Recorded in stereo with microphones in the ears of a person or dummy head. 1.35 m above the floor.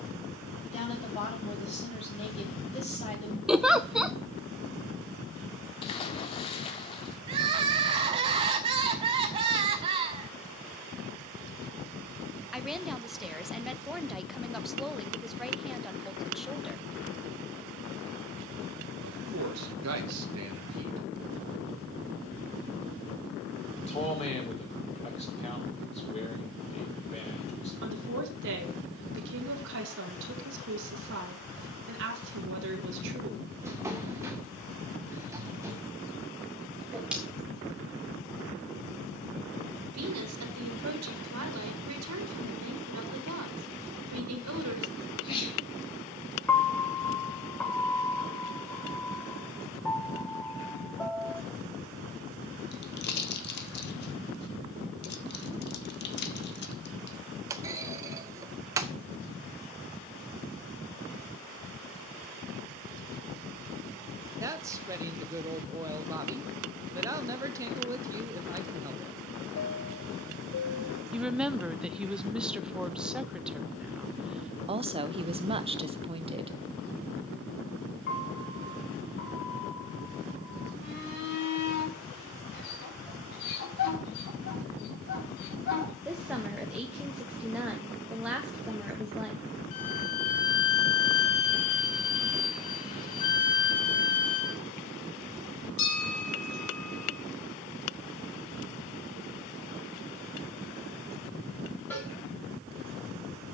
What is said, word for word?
Down at the bottom where the sinner's naked, this side of the I ran down the stairs and met Thorndyke coming up slowly with his right hand on Fulton's shoulder. Of course, dice, Dan and Pete. The tall man with the perplexed countenance wearing a badge was... On the fourth day, the king of Kaisar took his host aside and asked him whether it was true. Venus, at the approaching twilight, returned from the land of the gods, bringing odors... That's spreading the good old oil, Bobby. But I'll never tamper with you if I can help it. He remembered that he was Mister Forbes' secretary now. Also, he was much disappointed. This summer of eighteen sixty-nine, the last summer of his life.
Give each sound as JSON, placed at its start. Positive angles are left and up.
{"t": 0.7, "sound": "a woman speaking", "side_deg": 30, "distance_m": 3.0}
{"t": 3.5, "sound": "a giggle", "side_deg": -5, "distance_m": 0.6}
{"t": 5.8, "sound": "a splash", "side_deg": 30, "distance_m": 1.3}
{"t": 7.3, "sound": "crying", "side_deg": -35, "distance_m": 1.1}
{"t": 12.5, "sound": "a woman speaking", "side_deg": -5, "distance_m": 0.6}
{"t": 19.0, "sound": "a man speaking", "side_deg": -85, "distance_m": 1.5}
{"t": 23.8, "sound": "a man speaking", "side_deg": 30, "distance_m": 3.5}
{"t": 27.8, "sound": "a woman speaking", "side_deg": -65, "distance_m": 1.9}
{"t": 33.6, "sound": "a drawer", "side_deg": -15, "distance_m": 1.6}
{"t": 36.8, "sound": "a whoosh", "side_deg": -10, "distance_m": 2.0}
{"t": 39.9, "sound": "a woman speaking", "side_deg": -85, "distance_m": 3.0}
{"t": 45.0, "sound": "a sneeze", "side_deg": 25, "distance_m": 3.5}
{"t": 46.5, "sound": "a piano", "side_deg": 5, "distance_m": 1.1}
{"t": 52.7, "sound": "a pop", "side_deg": 55, "distance_m": 1.1}
{"t": 57.5, "sound": "a clunk", "side_deg": -20, "distance_m": 0.7}
{"t": 64.4, "sound": "a woman speaking", "side_deg": -15, "distance_m": 0.6}
{"t": 69.5, "sound": "a chime", "side_deg": 65, "distance_m": 0.9}
{"t": 71.1, "sound": "a woman speaking", "side_deg": -5, "distance_m": 0.5}
{"t": 74.7, "sound": "a woman speaking", "side_deg": -30, "distance_m": 0.7}
{"t": 78.1, "sound": "a piano", "side_deg": 65, "distance_m": 3.5}
{"t": 80.8, "sound": "a shout", "side_deg": 60, "distance_m": 4.0}
{"t": 86.0, "sound": "a woman speaking", "side_deg": -5, "distance_m": 1.3}
{"t": 89.7, "sound": "a violin", "side_deg": 20, "distance_m": 0.8}
{"t": 95.8, "sound": "a bell", "side_deg": 60, "distance_m": 2.5}
{"t": 101.9, "sound": "a cowbell", "side_deg": 5, "distance_m": 2.0}